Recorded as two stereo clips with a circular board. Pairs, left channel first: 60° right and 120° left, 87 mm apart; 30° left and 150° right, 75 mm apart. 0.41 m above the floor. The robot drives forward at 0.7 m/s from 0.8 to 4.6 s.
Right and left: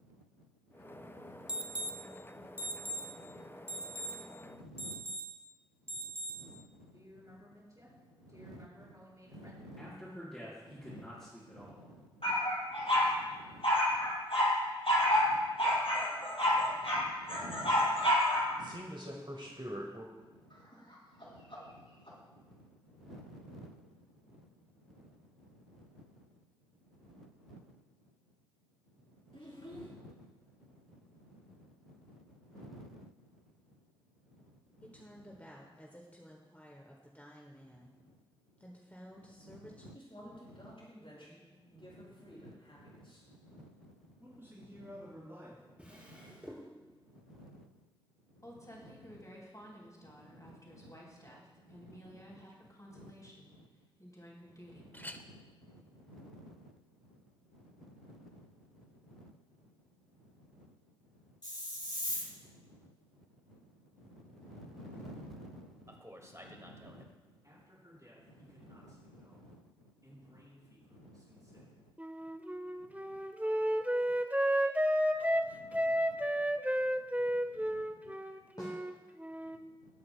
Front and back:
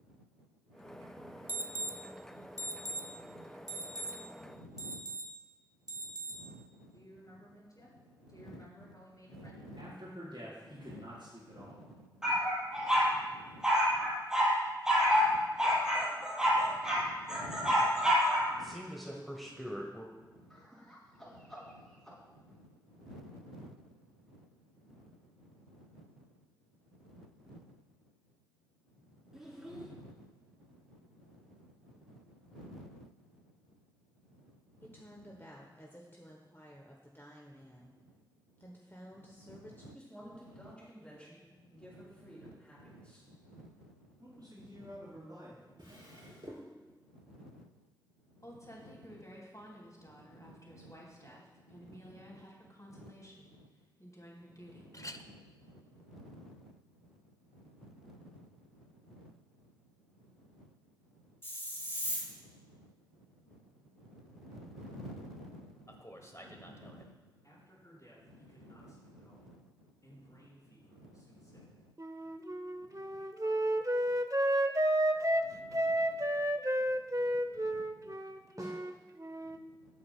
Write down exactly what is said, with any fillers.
Do you remember Mitya? Do you remember how he made a friend? After her death, he could not sleep at all. It seemed as if her spirit were turned about as if to inquire of the dying man, and found Servich just wanted to dodge convention and give her freedom and happiness. What was a year out of her life? Old Sedley grew very fond of his daughter after his wife's death, and Amelia had her consolation in doing her duty. I did not tell him. After her death, he could not sleep at all. In brain fever, he soon said.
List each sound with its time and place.
1.5 s an alarm: 175° right, 0.7 m; by 6.4 s straight behind, 2.5 m
6.9 s a woman speaking: 70° left, 6 m
9.8 s a man speaking: 140° right, 4.5 m
12.2 s a dog barking: 70° right, 3 m
18.6 s a man speaking: 120° left, 1.4 m
20.5 s laughter: 55° right, 4.5 m
29.3 s a child speaking: 65° right, 3.5 m
34.8 s a woman speaking: straight ahead, 1.3 m
39.9 s a man speaking: 50° right, 5.5 m
44.2 s a man speaking: straight behind, 4.5 m
45.8 s a drawer: 165° right, 4.5 m
48.4 s a woman speaking: 10° right, 3 m
54.9 s a clink: 5° left, 0.5 m
61.4 s a hiss: 30° right, 1.9 m
65.9 s a man speaking: 70° left, 1.7 m
67.4 s a man speaking: 75° left, 5.5 m
72.0 s a flute: 175° right, 0.6 m
78.6 s a snare drum: 105° right, 3.5 m